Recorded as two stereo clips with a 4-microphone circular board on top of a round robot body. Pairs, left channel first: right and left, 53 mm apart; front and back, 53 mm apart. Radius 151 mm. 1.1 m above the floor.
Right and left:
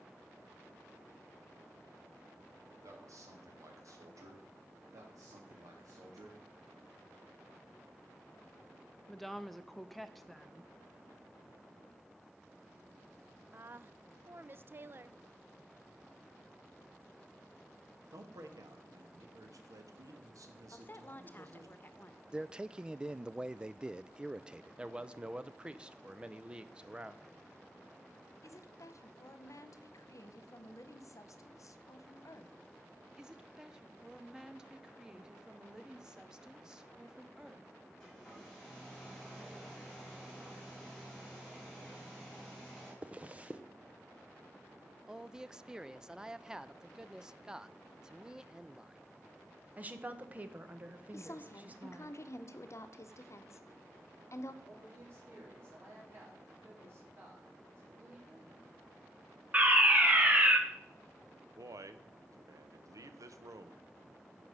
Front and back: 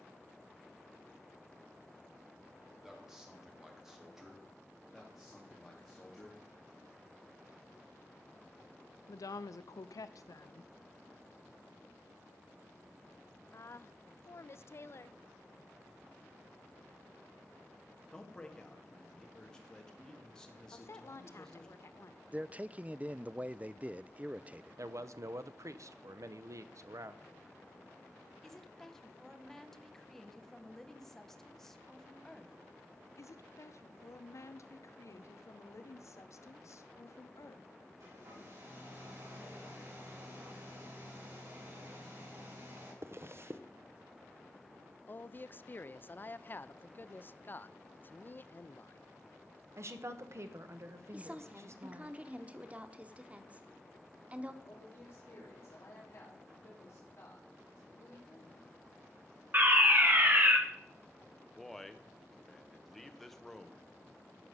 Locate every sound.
2.8 s a man speaking: 100° left, 3 m
4.9 s a man speaking: 90° left, 2 m
9.1 s a woman speaking: straight ahead, 0.5 m
13.5 s a woman speaking: 40° left, 0.5 m
18.1 s a man speaking: 80° left, 1.6 m
20.7 s a woman speaking: 35° right, 0.9 m
22.3 s a man speaking: 150° left, 0.5 m
24.8 s a man speaking: 160° left, 0.7 m
28.4 s a woman speaking: 80° right, 1.1 m
33.2 s a woman speaking: 10° left, 1.2 m
38.0 s a hair dryer: 170° right, 7.5 m
43.0 s a zipper: 150° left, 1.1 m
45.1 s a man speaking: 20° left, 0.6 m
49.8 s a woman speaking: 150° left, 1.2 m
51.1 s a woman speaking: 115° right, 1.0 m
54.6 s a man speaking: 50° left, 4.5 m
59.5 s a fire alarm: 145° left, 2 m
61.6 s a man speaking: 85° left, 1.0 m